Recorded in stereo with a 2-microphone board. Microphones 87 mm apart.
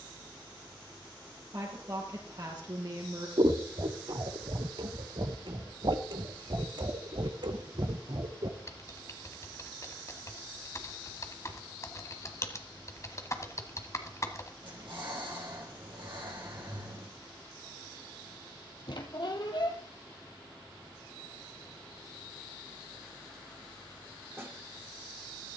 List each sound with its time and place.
1.5 s a woman speaking: 55° right (ahead or behind), 5 m
3.4 s scissors: 55° right (ahead or behind), 0.9 m
8.6 s typing on a keyboard: 35° left (ahead or behind), 1.2 m
14.6 s breathing: 70° right (ahead or behind), 5 m
18.9 s a squeak: 55° left (ahead or behind), 1.7 m
24.4 s a snare drum: 30° right (ahead or behind), 3.5 m